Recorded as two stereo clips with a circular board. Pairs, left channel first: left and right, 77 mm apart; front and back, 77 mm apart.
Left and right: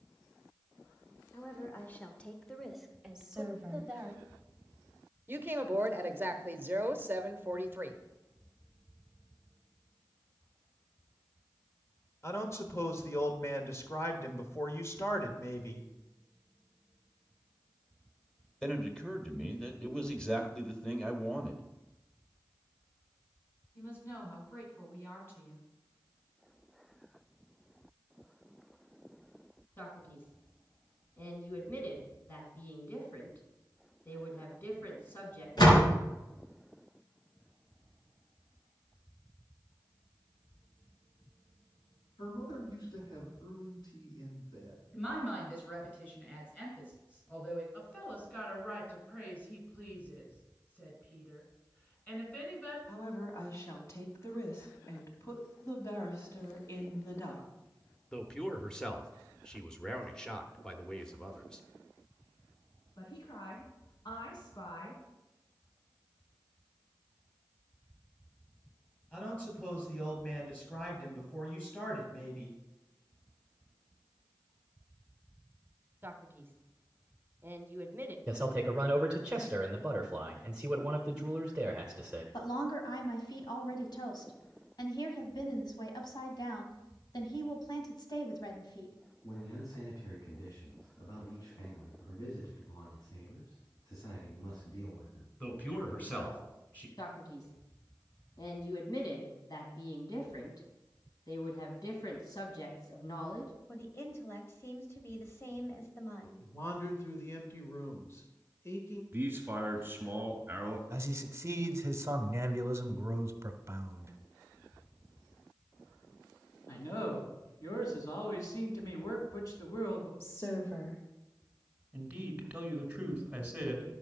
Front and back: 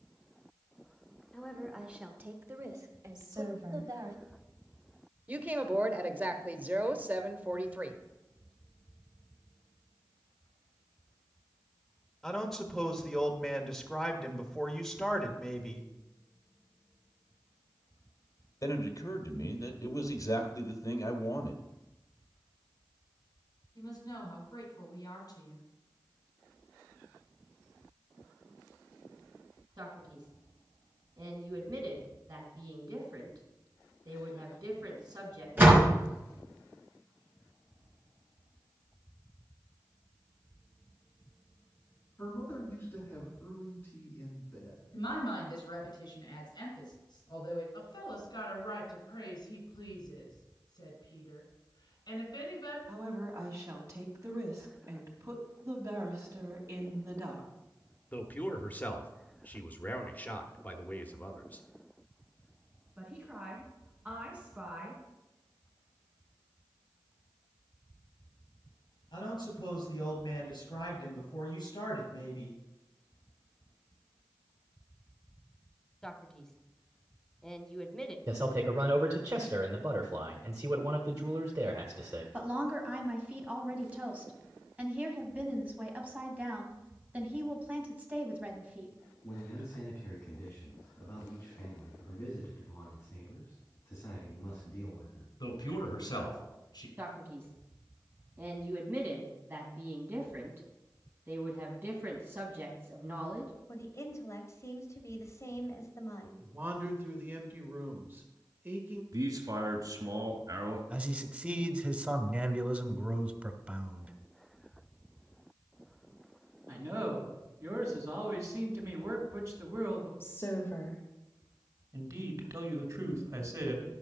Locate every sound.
1.3 s a woman speaking: 80° left, 1.3 m; by 4.2 s 160° right, 2.5 m
3.1 s a woman speaking: 165° right, 2.5 m
5.3 s a woman speaking: 130° right, 1.0 m
12.2 s a man speaking: 80° left, 1.3 m
18.6 s a man speaking: 10° left, 1.6 m
23.8 s a woman speaking: 30° left, 4.5 m
29.8 s a man speaking: 145° left, 3 m
35.6 s a door slam: 115° left, 3.5 m
42.2 s a man speaking: 65° left, 5 m
44.9 s a woman speaking: 20° left, 5 m
47.7 s a woman speaking: 20° left, 4 m
52.9 s a woman speaking: 135° left, 3 m
58.1 s a man speaking: 25° left, 1.1 m
63.0 s a woman speaking: 105° left, 3.5 m
69.1 s a man speaking: 20° left, 6 m
76.0 s a man speaking: 75° right, 1.0 m
78.3 s a man speaking: 160° right, 1.3 m
82.3 s a woman speaking: 110° left, 2.5 m
89.2 s a man speaking: 55° left, 3 m
95.4 s a man speaking: 20° left, 3 m
97.0 s a man speaking: 120° left, 3.5 m
103.7 s a woman speaking: 40° left, 2.0 m
106.4 s a man speaking: 125° left, 1.4 m
109.1 s a man speaking: 150° right, 2.0 m
110.9 s a man speaking: 120° right, 1.0 m
116.7 s a man speaking: 130° left, 3.5 m
120.2 s a woman speaking: 45° left, 1.4 m
121.9 s a man speaking: 155° right, 2 m